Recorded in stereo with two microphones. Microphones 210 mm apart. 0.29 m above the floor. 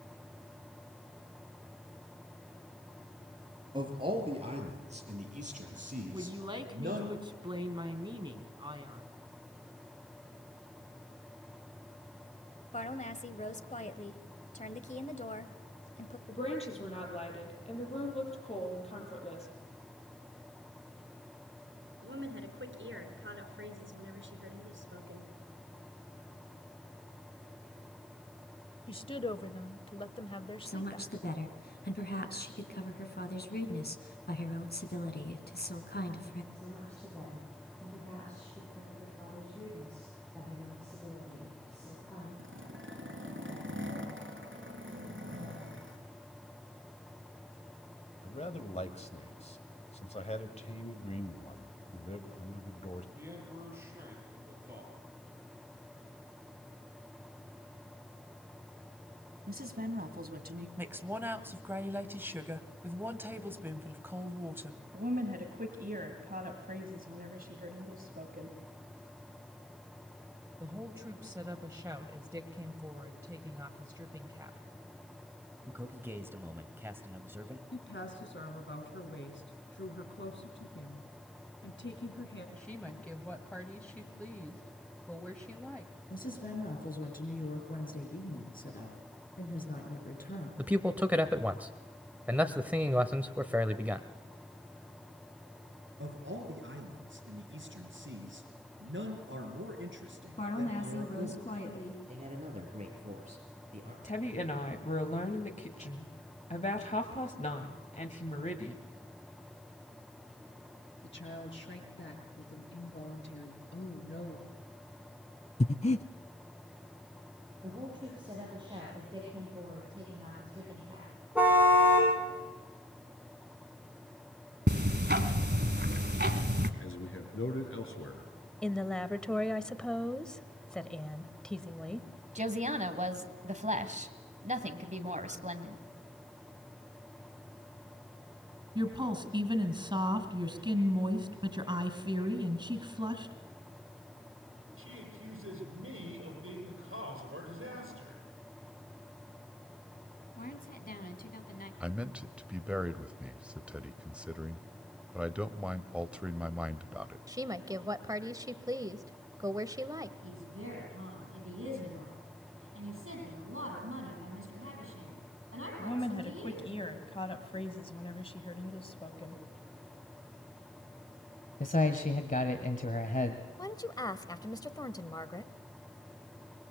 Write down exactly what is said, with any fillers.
Of all the islands in the eastern seas, would you like me none... to explain my meaning, Ion? Bartle Massey rose quietly, turned the key in the door, and put the branches were not lighted, and the room looked cold and comfortless. The woman had a quick ear and caught up phrases whenever she heard English spoken. He stood over them to let them have their say. So much the better, and perhaps she could cover her father's rudeness by her own civility to so kind a friend. So much the better, and perhaps she could cover her father's rudeness by her own civility to so kind. I rather like snakes, since I had a tame green one who lived under the doors. The Emperor shrank from the fall. Missus Van Raffles went to New. Mix one ounce of granulated sugar with one tablespoonful of cold water. The woman had a quick ear and caught up phrases whenever she heard English spoken. The whole troop set up a shout as Dick came forward, taking off his dripping cap. Mukoki gazed a moment, casting observant. He passed his arm about her waist, drew her closer to him, and taking her hand, she might give what parties she pleased, or where she liked. Missus Van Raffles went to New York Wednesday evening, said I, and has not yet returned. The pupil took it up at once, and thus the singing lessons were fairly begun. Of all the islands in the eastern seas, none are more interesting. Bartle Massey rose quietly. They had another great force. Tabby and I were alone in the kitchen about half past nine, ante-meridian. The child shrank back with an involuntary, oh no. The whole troop set up a shout as Dick came forward, taking off his dripping cap. As we have noted elsewhere. In the laboratory, I suppose, said Anne, teasingly. Josiana was the flesh. Nothing could be more resplendent. Your pulse even and soft, your skin moist, but your eye fiery and cheek flushed. She accuses me of being the cause of our disaster. Warren sat down and took out the knife. I meant it to be buried with me, said Teddy, considering, but I don't mind altering my mind about it. She might give what parties she pleased, go where she liked. He's very calm, and he is in and he sent him a lot of money by Mister Havisham. And I the woman had a quick ear and caught up phrases whenever she heard English spoken. Besides, she had got it into her head. Why did you ask after Mister Thornton, Margaret?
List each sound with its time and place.
3.7 s a man speaking: 20° right (ahead or behind), 4.5 m; by 7.1 s 45° right (ahead or behind), 7.5 m
6.1 s a man speaking: 20° right (ahead or behind), 2.5 m
12.7 s a woman speaking: 35° left (ahead or behind), 1.5 m
16.3 s a woman speaking: 30° left (ahead or behind), 6.5 m
22.0 s a woman speaking: 65° right (ahead or behind), 3 m
28.9 s a woman speaking: 25° left (ahead or behind), 1.0 m
30.6 s a woman speaking: 50° left (ahead or behind), 3 m
36.5 s a woman speaking: 5° left (ahead or behind), 9 m
42.4 s a zipper: 70° right (ahead or behind), 4.5 m
48.2 s a man speaking: 30° left (ahead or behind), 1.8 m
53.1 s a man speaking: 10° right (ahead or behind), 7.5 m
59.5 s a woman speaking: 45° right (ahead or behind), 2 m
60.8 s a woman speaking: 10° right (ahead or behind), 1.6 m
64.9 s a woman speaking: 45° right (ahead or behind), 2.5 m
70.6 s a woman speaking: 10° right (ahead or behind), 1.8 m
75.7 s a man speaking: 10° right (ahead or behind), 1.2 m
77.7 s a woman speaking: 60° left (ahead or behind), 3 m
82.6 s a woman speaking: 5° left (ahead or behind), 1.3 m
86.1 s a woman speaking: 40° left (ahead or behind), 5 m
90.6 s a man speaking: 5° right (ahead or behind), 0.9 m
96.0 s a man speaking: 70° right (ahead or behind), 3.5 m
100.4 s a woman speaking: 35° left (ahead or behind), 3 m
102.1 s a man speaking: 35° right (ahead or behind), 4.5 m
104.0 s a woman speaking: 35° left (ahead or behind), 1.5 m
111.0 s a woman speaking: 60° left (ahead or behind), 5.5 m
115.6 s breathing: 35° left (ahead or behind), 0.7 m
117.6 s a woman speaking: 20° right (ahead or behind), 6.5 m
121.3 s a car horn: 10° right (ahead or behind), 6.5 m
124.7 s ticking: 55° right (ahead or behind), 1.7 m
126.8 s a man speaking: 75° left (ahead or behind), 5.5 m
128.6 s a woman speaking: 5° left (ahead or behind), 1.2 m
132.3 s a woman speaking: 35° right (ahead or behind), 2 m
138.8 s a woman speaking: 20° right (ahead or behind), 2.5 m
144.8 s a man speaking: 75° right (ahead or behind), 8 m
150.4 s a woman speaking: 45° left (ahead or behind), 2.5 m
151.8 s a man speaking: 5° right (ahead or behind), 0.9 m
157.3 s a woman speaking: 15° right (ahead or behind), 1.0 m
160.2 s a woman speaking: 75° right (ahead or behind), 9 m
165.8 s a woman speaking: 25° left (ahead or behind), 2.5 m
171.6 s a man speaking: 40° left (ahead or behind), 1.3 m
173.6 s a woman speaking: 20° left (ahead or behind), 1.0 m